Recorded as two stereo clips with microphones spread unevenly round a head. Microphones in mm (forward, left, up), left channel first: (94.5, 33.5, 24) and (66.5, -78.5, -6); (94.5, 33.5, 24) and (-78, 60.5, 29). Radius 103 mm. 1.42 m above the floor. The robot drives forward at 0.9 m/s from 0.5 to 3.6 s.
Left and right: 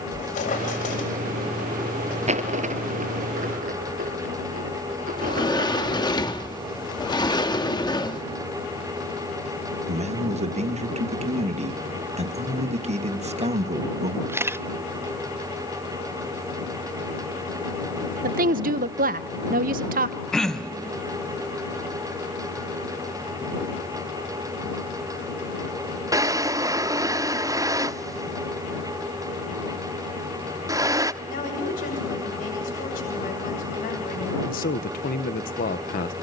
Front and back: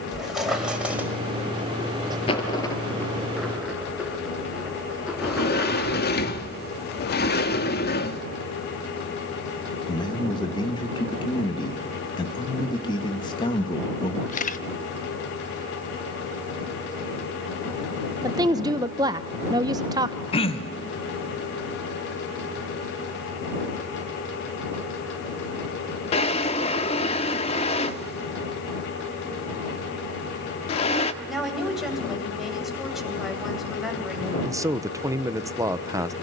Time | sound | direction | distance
0.1 | a squeak | 85° left | 4.5 m
2.3 | a dropped coin | 75° right | 2.5 m
5.2 | a sliding door | 25° left | 2 m
9.9 | a man speaking | 80° right | 2.5 m
14.3 | a camera shutter | 25° right | 0.9 m
18.2 | a woman speaking | 115° right | 1.0 m
20.3 | throat clearing | 20° left | 1.4 m
26.1 | a drawer | 40° right | 1.0 m
31.3 | a woman speaking | 80° left | 9 m
34.5 | a man speaking | 95° left | 1.3 m